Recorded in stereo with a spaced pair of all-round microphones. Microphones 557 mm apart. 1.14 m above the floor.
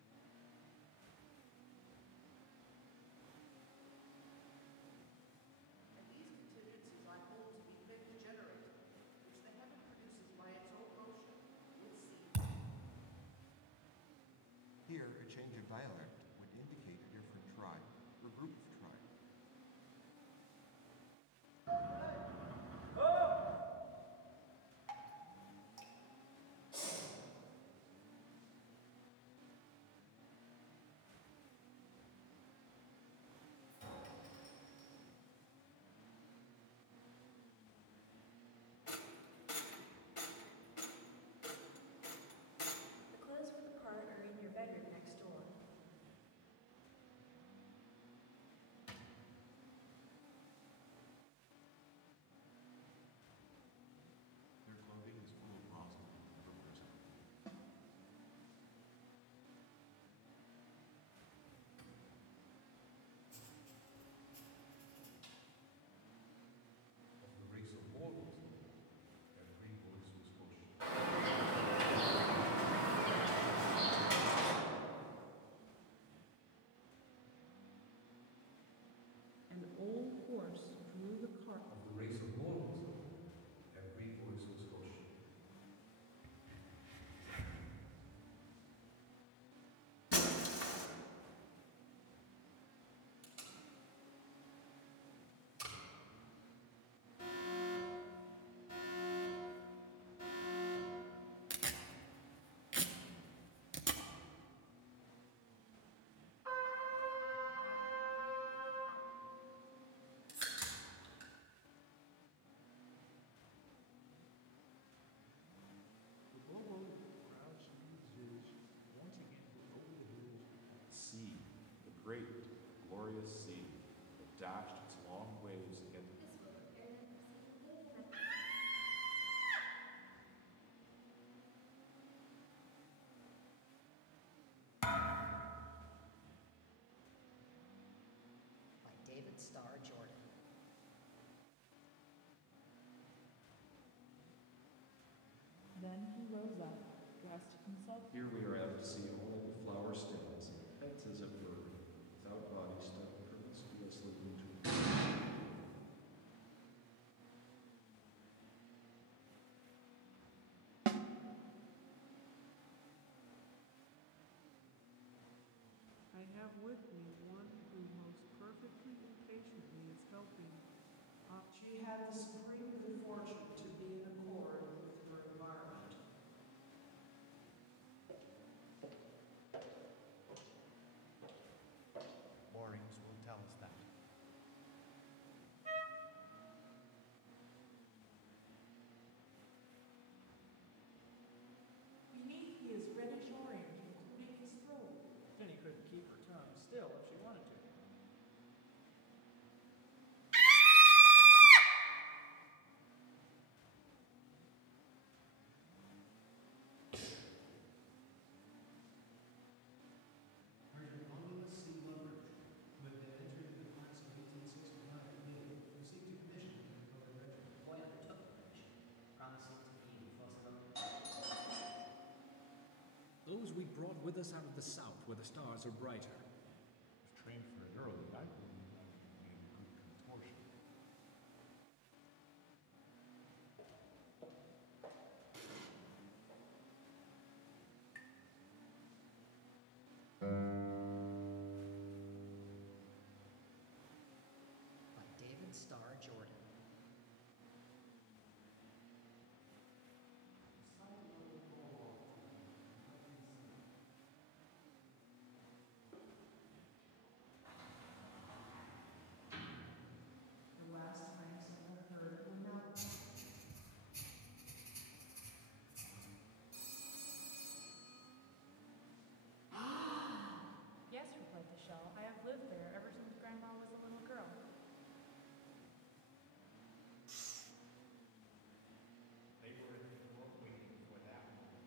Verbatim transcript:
And these contingencies I hold to be vector-generated, which the heaven produces by its own motion with seed. Here, a change of dialect would indicate a different tribe or group of tribes. Are in your bedroom next door. Their clothing is full of rosin from prison. Of the race of mortals, every voice was hushed. An old horse drew the cart. Of the race of mortals, every voice was hushed. The Bobo crouched in his zilch, once again looked over the hills. Sea, the great, glorious sea, that dashed its long waves against the by David Starr Jordan. Then he rose up, dressed himself. Here we are apt to see only the flower stems, heads as it were, without bodies stuck promiscuously into it. I have with me one who most perfectly and patiently is helping. Uh, she had the supreme good fortune to be in accord with her environment. Borings will tell us that. Beneath his reddish orange, including his throat. Jenny couldn't keep her tongue still if she wanted to. Sea lover who had been entered in the class of eighteen sixty-nine at Yale received a commission to go to regiment. The boy undertook the commission, promising to be before the Those we brought with us out of the south where the stars are brighter. If trained for it early, I believe I could be in good contortion. David Starr Jordan. The last time someone heard it were not. Yes, replied the shell. I have lived there ever since Grandma was a little girl. They were in the floor waiting for that moment.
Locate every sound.
6.0 s a woman speaking: 20° left (ahead or behind), 2.5 m
12.3 s a thud: 55° right (ahead or behind), 3 m
14.9 s a man speaking: 45° left (ahead or behind), 0.6 m
21.7 s a shout: 25° right (ahead or behind), 0.7 m
24.9 s dripping: 35° right (ahead or behind), 1.4 m
26.7 s breathing: 5° left (ahead or behind), 2.5 m
33.7 s a clink: 10° left (ahead or behind), 4.5 m
38.9 s a rattle: 60° left (ahead or behind), 1.0 m
43.1 s a woman speaking: 60° left (ahead or behind), 1.7 m
48.9 s a drawer: 60° left (ahead or behind), 1.2 m
54.7 s a man speaking: 35° left (ahead or behind), 1.2 m
57.5 s a snare drum: 5° left (ahead or behind), 1.3 m
61.5 s a drawer: 80° right, 2.5 m
63.3 s writing: 25° left (ahead or behind), 2.5 m
65.2 s a snare drum: 45° right (ahead or behind), 4 m
67.2 s a man speaking: 70° right (ahead or behind), 2 m
70.8 s a bird: 55° right (ahead or behind), 2.5 m
79.5 s a woman speaking: 20° right (ahead or behind), 1.0 m
81.7 s a man speaking: 30° right (ahead or behind), 4 m
86.2 s a crack: 65° right (ahead or behind), 1.3 m
90.1 s breaking glass: 40° left (ahead or behind), 1.5 m
93.2 s tape being pulled: 85° right, 2.5 m
97.2 s an alarm: 10° left (ahead or behind), 4 m
101.5 s tearing paper: 20° right (ahead or behind), 0.7 m
106.5 s a trumpet: 5° right (ahead or behind), 1.6 m
110.3 s a crack: 30° right (ahead or behind), 2 m
116.3 s a man speaking: 35° left (ahead or behind), 1.0 m
120.9 s a man speaking: 5° right (ahead or behind), 1.2 m
126.2 s a woman speaking: 25° right (ahead or behind), 2.5 m
128.1 s a scream: 70° right (ahead or behind), 2 m
134.8 s a thud: 35° left (ahead or behind), 0.6 m
138.8 s a man speaking: 85° left, 1.1 m
145.8 s a woman speaking: 10° left (ahead or behind), 0.7 m
148.1 s a man speaking: 20° left (ahead or behind), 1.9 m
154.6 s an explosion: 25° right (ahead or behind), 3 m
160.9 s a snare drum: 60° right (ahead or behind), 0.6 m
166.1 s a woman speaking: 30° right (ahead or behind), 0.5 m
171.5 s a woman speaking: 40° right (ahead or behind), 3.5 m
178.1 s footsteps: 40° right (ahead or behind), 1.4 m; by 182.1 s 25° right (ahead or behind), 2.5 m
182.5 s a man speaking: 60° left (ahead or behind), 0.8 m
185.7 s a trumpet: 10° right (ahead or behind), 0.6 m
192.1 s a woman speaking: 45° right (ahead or behind), 2 m
195.4 s a man speaking: 55° left (ahead or behind), 1.0 m
200.3 s a scream: 35° right (ahead or behind), 0.7 m
206.9 s breathing: 85° right, 1.2 m
210.7 s a man speaking: 40° right (ahead or behind), 5 m
217.6 s a man speaking: 55° left (ahead or behind), 1.6 m
220.8 s a doorbell: 25° left (ahead or behind), 3 m
223.3 s a man speaking: 25° left (ahead or behind), 0.6 m
227.0 s a man speaking: 55° left (ahead or behind), 0.9 m
233.6 s footsteps: 30° left (ahead or behind), 1.3 m; by 236.3 s 15° right (ahead or behind), 5 m
235.3 s an explosion: 30° right (ahead or behind), 1.0 m
237.9 s tapping: 40° left (ahead or behind), 0.9 m
240.2 s a guitar: 70° right (ahead or behind), 2 m
245.0 s a man speaking: 25° right (ahead or behind), 0.8 m
250.6 s a man speaking: 10° left (ahead or behind), 5 m
255.9 s footsteps: 5° left (ahead or behind), 4.5 m; by 257.2 s 10° left (ahead or behind), 3.5 m
257.4 s a sliding door: 5° right (ahead or behind), 2.5 m
260.6 s a woman speaking: 30° left (ahead or behind), 1.6 m
262.8 s writing: 25° right (ahead or behind), 3 m
266.5 s a phone ringing: 50° right (ahead or behind), 3 m
269.5 s a gasp: 35° right (ahead or behind), 2 m
270.9 s a woman speaking: 55° right (ahead or behind), 1.0 m
277.1 s breathing: 60° right (ahead or behind), 0.6 m
279.4 s a man speaking: 50° right (ahead or behind), 3 m